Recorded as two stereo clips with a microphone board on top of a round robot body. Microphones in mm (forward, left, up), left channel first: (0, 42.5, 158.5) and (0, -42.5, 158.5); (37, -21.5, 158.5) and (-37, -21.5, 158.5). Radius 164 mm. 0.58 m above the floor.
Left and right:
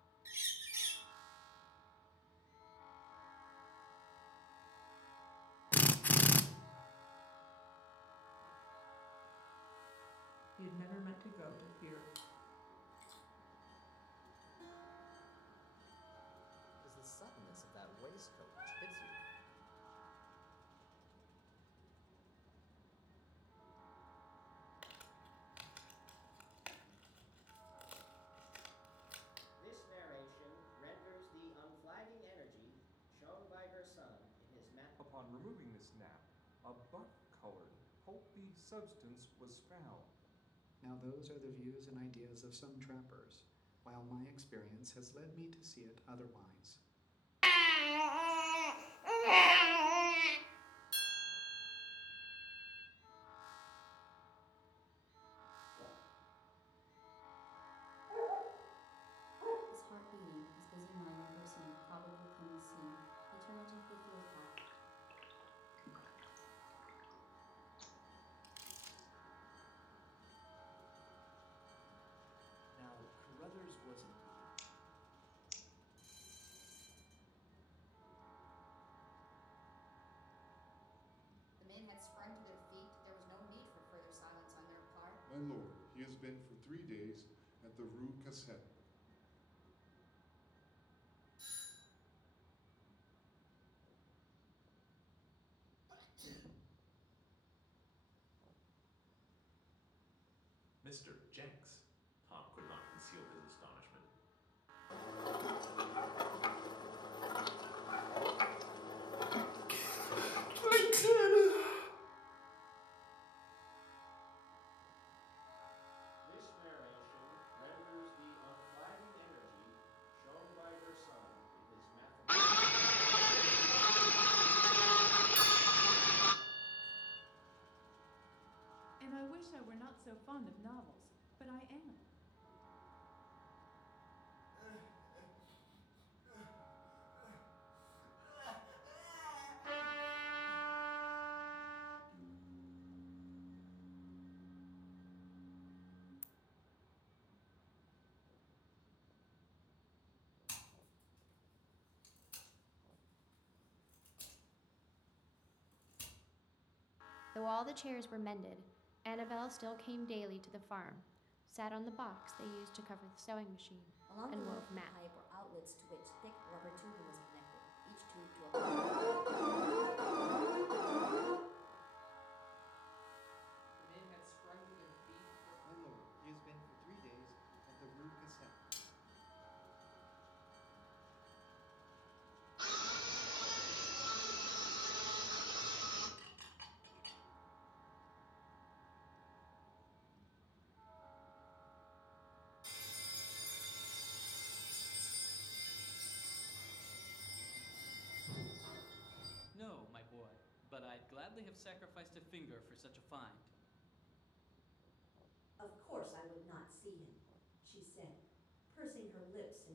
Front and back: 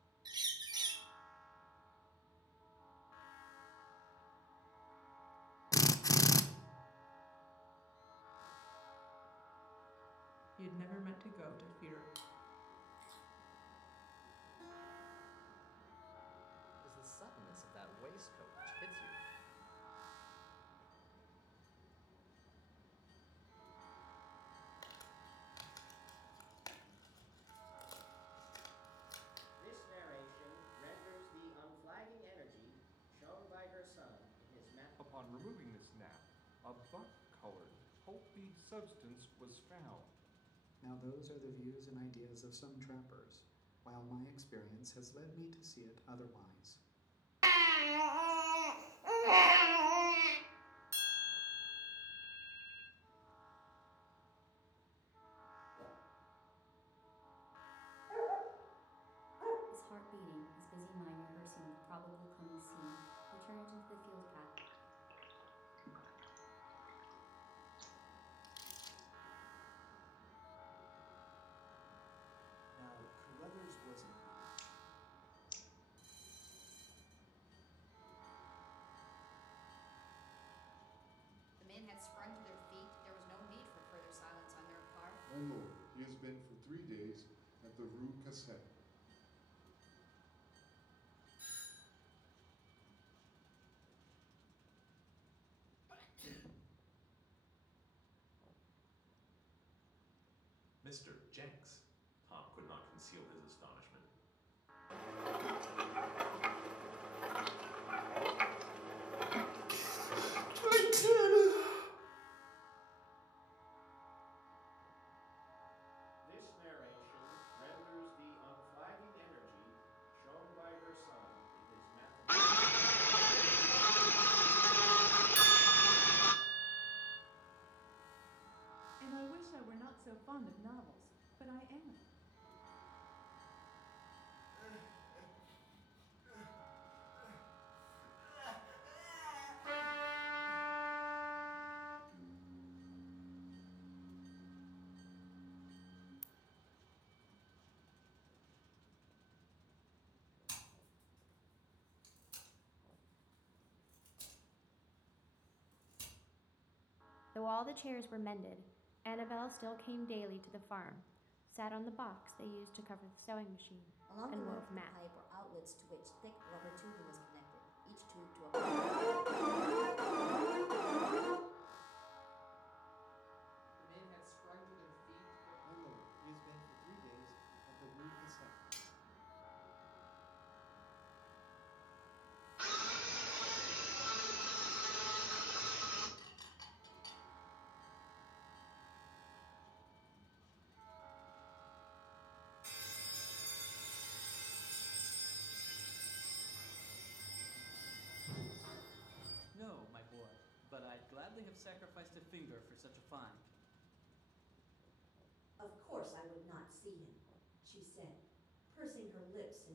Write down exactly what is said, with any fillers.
He had never meant to go to here. It is the suddenness of that waistcoat which hits you. This narration renders the unflagging energy shown by her son in his map. Upon removing this nap, a buck-colored, pulpy substance was found. Now those are the views and ideas of some trappers, while my experience has led me to see it otherwise. His heart beating, his busy mind rehearsing the probable coming scene, he turned into the field path. Now, Carruthers wasn't. The men had sprung to their feet. There was no need for further silence on their part. My lord, he has been for three days at the Rue Cassette. Mister Jenks. Tom could not conceal his astonishment. This narration renders the unflagging energy shown by her son in his mathematical. And I wish I were not so fond of novels, but I am. Though all the chairs were mended, Annabelle still came daily to the farm, sat on the box they used to cover the sewing machine, Along and wove mats. Pipe were outlets to which thick rubber tubing was connected, each tube to a The men had sprung to their feet. My lord, he has been for three days at the Rue Cassette. No, my boy, but I'd gladly have sacrificed a finger for such a find. Of course I would not see him, she said, pursing her lips in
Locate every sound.
0.2 s a bird: 150° right, 0.8 m
5.7 s a drill: 25° left, 0.6 m
10.6 s a woman speaking: 105° left, 1.3 m
12.2 s chewing: 145° left, 1.5 m
14.6 s a guitar: 155° right, 4 m
16.8 s a man speaking: 110° left, 0.8 m
18.6 s singing: 150° right, 1.5 m
24.8 s crumpling: 20° right, 1.2 m
29.6 s a man speaking: 135° left, 2 m
35.0 s a man speaking: 120° right, 1.0 m
40.8 s a man speaking: 10° right, 1.0 m
47.4 s a baby crying: 175° right, 0.8 m
50.9 s a bell: 130° right, 2.5 m
55.8 s a whoosh: 155° right, 3 m
58.1 s a dog barking: 85° right, 1.8 m
59.7 s a woman speaking: 120° right, 1.5 m
64.6 s a gasp: 170° left, 1.1 m
68.4 s crumpling: 30° right, 0.8 m
72.8 s a man speaking: 160° left, 1.1 m
74.6 s scissors: 5° left, 1.1 m
76.0 s a bell: straight behind, 1.3 m
81.6 s a woman speaking: 85° right, 1.6 m
85.3 s a man speaking: 175° right, 1.5 m
91.4 s a doorbell: 115° right, 2.0 m
95.9 s a sneeze: 65° right, 0.9 m
100.8 s a man speaking: 145° right, 1.7 m
104.9 s dishes clattering: 110° left, 0.6 m
109.7 s a sneeze: 160° left, 1.6 m
116.2 s a man speaking: 125° right, 2.5 m
122.3 s a scream: 35° left, 0.7 m
125.3 s a bell: 90° right, 1.6 m
129.0 s a woman speaking: 175° left, 0.9 m
134.5 s crying: 105° right, 3 m
139.6 s a trumpet: 155° right, 4 m
142.1 s singing: 105° right, 2 m
146.2 s a ringtone: 85° left, 0.5 m
150.5 s scissors: 160° left, 3 m
157.3 s a woman speaking: 5° right, 0.6 m
164.1 s a woman speaking: 145° right, 1.3 m
168.5 s an alarm: 90° right, 1.2 m
173.8 s a woman speaking: 175° left, 1.4 m
175.6 s a man speaking: 170° left, 1.0 m
178.7 s cutlery clinking: 80° left, 0.5 m
182.6 s a scream: 105° right, 2.5 m
186.2 s dishes clattering: 25° right, 1.1 m
192.6 s a bell: 125° right, 3 m
199.5 s a man speaking: 170° left, 0.9 m
205.6 s a woman speaking: 155° left, 2 m